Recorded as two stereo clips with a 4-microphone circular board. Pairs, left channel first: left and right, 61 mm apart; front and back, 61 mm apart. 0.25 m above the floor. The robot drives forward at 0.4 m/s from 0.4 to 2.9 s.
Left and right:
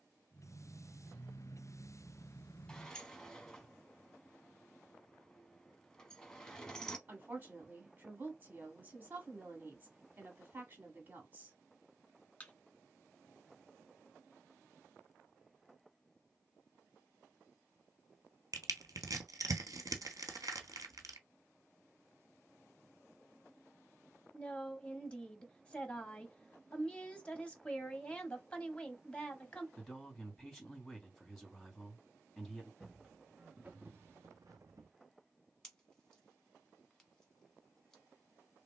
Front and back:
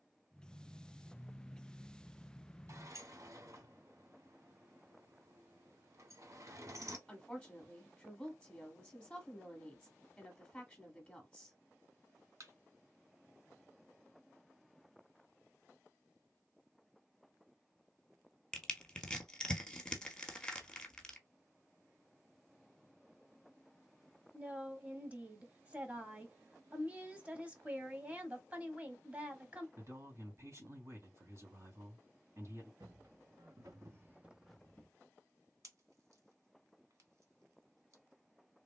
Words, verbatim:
Unfortunately, Travoltio was himself a Milanese and of the faction of the Guelphs. No, indeed, said I, amused at his query and the funny wink that accompanied. The dog impatiently waited for his arrival, and he had...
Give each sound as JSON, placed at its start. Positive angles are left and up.
{"t": 2.7, "sound": "a sliding door", "azimuth_deg": 165, "distance_m": 0.8}
{"t": 7.1, "sound": "a woman speaking", "azimuth_deg": -80, "distance_m": 1.6}
{"t": 12.4, "sound": "a thud", "azimuth_deg": 155, "distance_m": 0.9}
{"t": 18.5, "sound": "crushing", "azimuth_deg": -80, "distance_m": 1.2}
{"t": 24.3, "sound": "a woman speaking", "azimuth_deg": 140, "distance_m": 1.1}
{"t": 29.8, "sound": "a man speaking", "azimuth_deg": 175, "distance_m": 2.5}
{"t": 32.8, "sound": "footsteps", "azimuth_deg": 180, "distance_m": 1.3}
{"t": 35.6, "sound": "a pop", "azimuth_deg": 165, "distance_m": 1.1}